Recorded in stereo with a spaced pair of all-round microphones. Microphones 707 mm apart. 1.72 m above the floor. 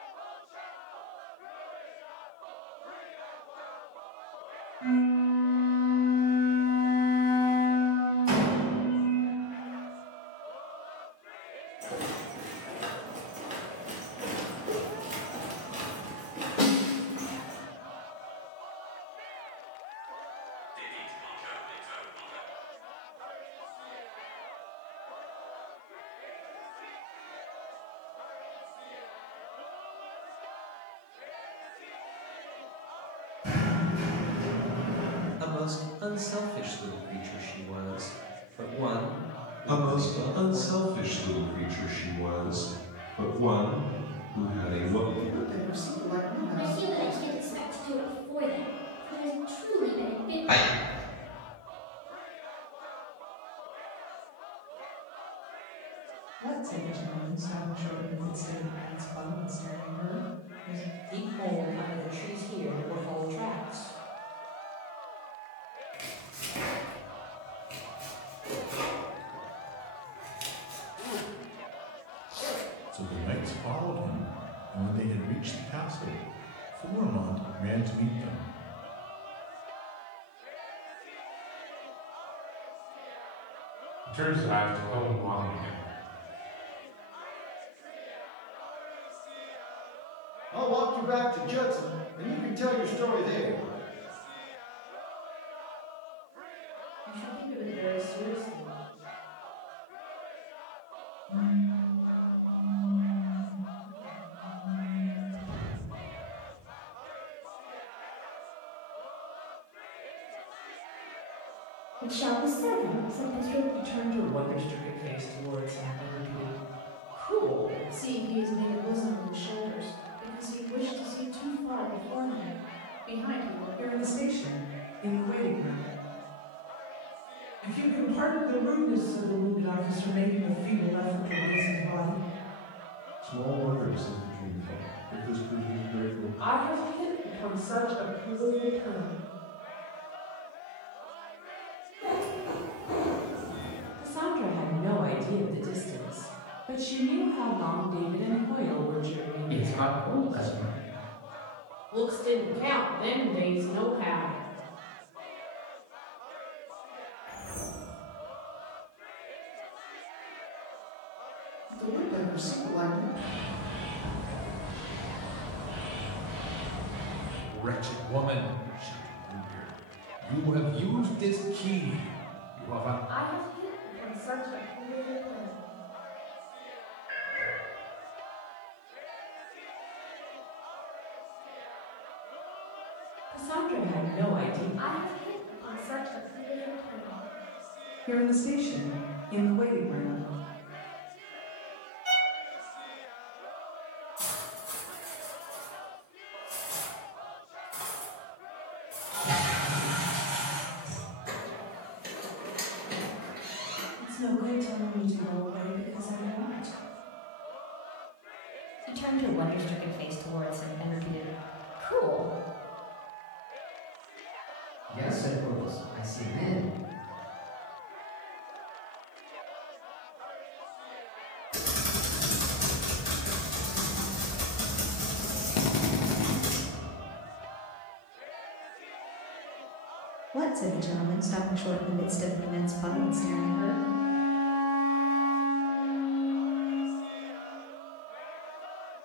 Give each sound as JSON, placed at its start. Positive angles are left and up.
{"t": 4.8, "sound": "a flute", "side_deg": -45, "distance_m": 1.0}
{"t": 8.3, "sound": "a door slam", "side_deg": -45, "distance_m": 1.4}
{"t": 11.8, "sound": "a rattle", "side_deg": -10, "distance_m": 0.5}
{"t": 16.6, "sound": "a snare drum", "side_deg": 85, "distance_m": 1.5}
{"t": 20.8, "sound": "whispering", "side_deg": -20, "distance_m": 0.9}
{"t": 33.4, "sound": "knocking", "side_deg": -45, "distance_m": 1.4}
{"t": 35.4, "sound": "a man speaking", "side_deg": -75, "distance_m": 0.8}
{"t": 39.7, "sound": "a man speaking", "side_deg": 60, "distance_m": 1.9}
{"t": 45.1, "sound": "a man speaking", "side_deg": -55, "distance_m": 1.2}
{"t": 46.5, "sound": "a woman speaking", "side_deg": -15, "distance_m": 1.2}
{"t": 50.5, "sound": "breathing", "side_deg": 55, "distance_m": 1.1}
{"t": 56.4, "sound": "a woman speaking", "side_deg": -35, "distance_m": 1.1}
{"t": 61.1, "sound": "a woman speaking", "side_deg": -10, "distance_m": 0.8}
{"t": 65.9, "sound": "chopping", "side_deg": -25, "distance_m": 0.5}
{"t": 71.0, "sound": "a zipper", "side_deg": 80, "distance_m": 0.6}
{"t": 72.9, "sound": "a man speaking", "side_deg": -60, "distance_m": 0.6}
{"t": 84.1, "sound": "a man speaking", "side_deg": -35, "distance_m": 1.1}
{"t": 90.5, "sound": "a man speaking", "side_deg": 50, "distance_m": 1.0}
{"t": 97.1, "sound": "a woman speaking", "side_deg": 30, "distance_m": 1.0}
{"t": 101.3, "sound": "a pop", "side_deg": 25, "distance_m": 0.9}
{"t": 105.3, "sound": "a whoosh", "side_deg": 30, "distance_m": 0.9}
{"t": 112.0, "sound": "a woman speaking", "side_deg": 40, "distance_m": 0.8}
{"t": 113.8, "sound": "a woman speaking", "side_deg": -50, "distance_m": 0.9}
{"t": 117.9, "sound": "a woman speaking", "side_deg": 90, "distance_m": 1.5}
{"t": 123.8, "sound": "a woman speaking", "side_deg": -75, "distance_m": 1.2}
{"t": 127.6, "sound": "a woman speaking", "side_deg": 75, "distance_m": 1.9}
{"t": 131.3, "sound": "a cat meowing", "side_deg": 30, "distance_m": 1.3}
{"t": 133.2, "sound": "a man speaking", "side_deg": -80, "distance_m": 1.3}
{"t": 136.4, "sound": "a woman speaking", "side_deg": 55, "distance_m": 1.2}
{"t": 142.0, "sound": "a cat meowing", "side_deg": 20, "distance_m": 0.9}
{"t": 144.0, "sound": "a woman speaking", "side_deg": -5, "distance_m": 0.6}
{"t": 149.5, "sound": "a man speaking", "side_deg": 15, "distance_m": 0.7}
{"t": 151.9, "sound": "a woman speaking", "side_deg": 65, "distance_m": 1.0}
{"t": 157.3, "sound": "a whoosh", "side_deg": -5, "distance_m": 1.2}
{"t": 161.7, "sound": "a man speaking", "side_deg": 75, "distance_m": 1.4}
{"t": 163.2, "sound": "a bird", "side_deg": -70, "distance_m": 1.4}
{"t": 167.5, "sound": "a man speaking", "side_deg": -75, "distance_m": 0.6}
{"t": 173.1, "sound": "a woman speaking", "side_deg": 55, "distance_m": 1.7}
{"t": 177.1, "sound": "a cat meowing", "side_deg": -40, "distance_m": 1.4}
{"t": 183.3, "sound": "a woman speaking", "side_deg": 50, "distance_m": 1.0}
{"t": 184.8, "sound": "a woman speaking", "side_deg": 80, "distance_m": 1.1}
{"t": 188.1, "sound": "a woman speaking", "side_deg": 10, "distance_m": 0.9}
{"t": 192.1, "sound": "a violin", "side_deg": -55, "distance_m": 1.8}
{"t": 194.2, "sound": "cutlery clinking", "side_deg": 65, "distance_m": 2.0}
{"t": 199.1, "sound": "a toilet flushing", "side_deg": -90, "distance_m": 0.9}
{"t": 201.3, "sound": "a squeak", "side_deg": -15, "distance_m": 0.6}
{"t": 204.0, "sound": "a woman speaking", "side_deg": -50, "distance_m": 1.4}
{"t": 208.9, "sound": "a woman speaking", "side_deg": 40, "distance_m": 0.5}
{"t": 214.9, "sound": "a man speaking", "side_deg": 70, "distance_m": 1.6}
{"t": 221.5, "sound": "typing on a keyboard", "side_deg": 30, "distance_m": 1.2}
{"t": 225.6, "sound": "a drill", "side_deg": 85, "distance_m": 0.6}
{"t": 230.3, "sound": "a woman speaking", "side_deg": 0, "distance_m": 0.8}
{"t": 232.9, "sound": "a flute", "side_deg": 75, "distance_m": 1.1}